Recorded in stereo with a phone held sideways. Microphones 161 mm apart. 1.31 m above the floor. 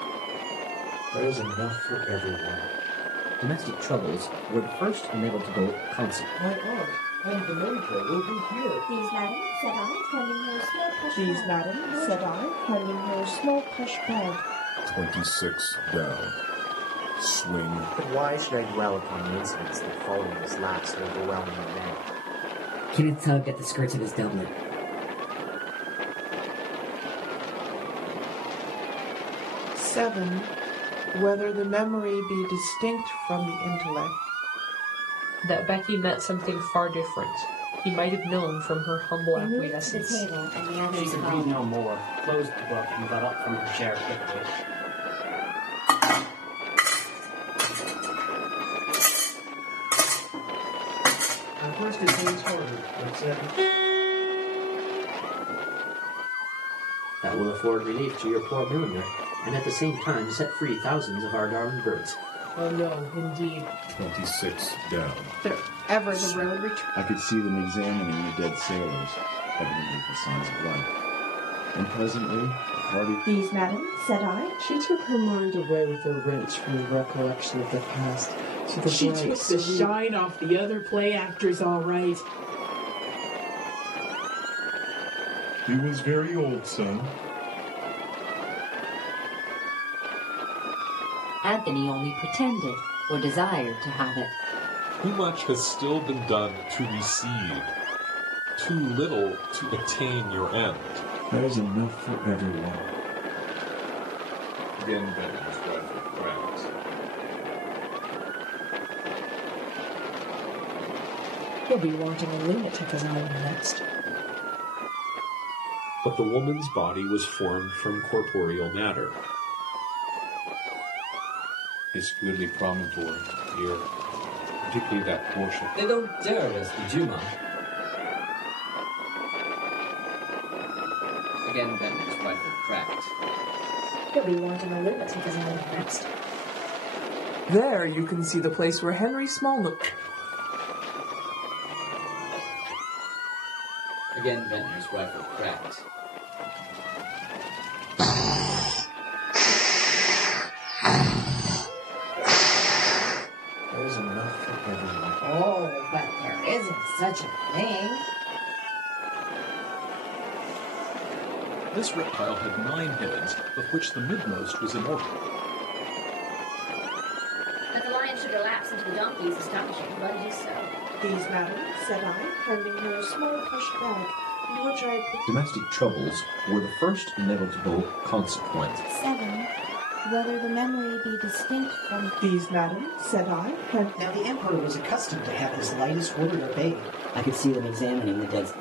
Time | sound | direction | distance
1.1 | a man speaking | 45° right (ahead or behind) | 3 m
3.4 | a man speaking | 15° right (ahead or behind) | 0.8 m
6.4 | a man speaking | 90° right | 1.6 m
8.9 | a woman speaking | 60° right (ahead or behind) | 2.5 m
11.2 | a woman speaking | 35° left (ahead or behind) | 0.8 m
14.9 | a man speaking | 25° left (ahead or behind) | 0.7 m
18.0 | a man speaking | 20° right (ahead or behind) | 0.8 m
22.9 | a man speaking | 80° left | 0.7 m
29.8 | a woman speaking | 5° left (ahead or behind) | 0.9 m
35.4 | a woman speaking | 20° left (ahead or behind) | 1.1 m
39.4 | a woman speaking | 85° right | 1.9 m
40.9 | a man speaking | 50° right (ahead or behind) | 1.7 m
45.9 | dishes clattering | 15° left (ahead or behind) | 0.7 m
51.6 | a man speaking | 85° right | 1.8 m
53.6 | a violin | 30° right (ahead or behind) | 1.4 m
57.2 | a man speaking | 25° right (ahead or behind) | 1.3 m
62.6 | a woman speaking | 80° left | 1.0 m
63.9 | a man speaking | 75° left (ahead or behind) | 0.8 m
65.4 | a woman speaking | centre (ahead or behind) | 1.0 m
67.0 | a man speaking | 55° left (ahead or behind) | 0.6 m
73.3 | a woman speaking | 35° right (ahead or behind) | 1.2 m
74.6 | a woman speaking | 55° right (ahead or behind) | 1.2 m
78.9 | a woman speaking | 55° right (ahead or behind) | 2 m
85.7 | a man speaking | 60° right (ahead or behind) | 1.2 m
91.4 | a woman speaking | 25° left (ahead or behind) | 0.9 m
95.0 | a man speaking | 35° right (ahead or behind) | 0.8 m
101.3 | a man speaking | 70° right (ahead or behind) | 1.8 m
104.8 | a man speaking | 75° right (ahead or behind) | 1.8 m
111.7 | a woman speaking | 40° right (ahead or behind) | 0.6 m
116.0 | a man speaking | 55° left (ahead or behind) | 0.7 m
121.9 | a man speaking | 45° right (ahead or behind) | 0.8 m
125.8 | a man speaking | 55° right (ahead or behind) | 2.5 m
131.4 | a man speaking | 80° right | 1.2 m
134.1 | a woman speaking | 60° right (ahead or behind) | 3 m
137.5 | a woman speaking | 20° left (ahead or behind) | 0.6 m
139.8 | a clunk | 30° left (ahead or behind) | 1.2 m
144.1 | a man speaking | 60° right (ahead or behind) | 3 m
148.0 | snoring | 5° left (ahead or behind) | 0.6 m
153.7 | a man speaking | 75° right (ahead or behind) | 1.9 m
155.2 | a woman speaking | 50° right (ahead or behind) | 2 m
161.7 | a man speaking | 5° right (ahead or behind) | 0.9 m
167.7 | a woman speaking | 75° right (ahead or behind) | 1.5 m
171.0 | a woman speaking | 85° right | 1.3 m
175.3 | a man speaking | 25° right (ahead or behind) | 1.0 m
178.9 | a woman speaking | 35° right (ahead or behind) | 1.0 m
182.2 | a woman speaking | 60° right (ahead or behind) | 1.9 m
184.0 | a man speaking | 45° right (ahead or behind) | 2.5 m
187.2 | a man speaking | 40° left (ahead or behind) | 1.0 m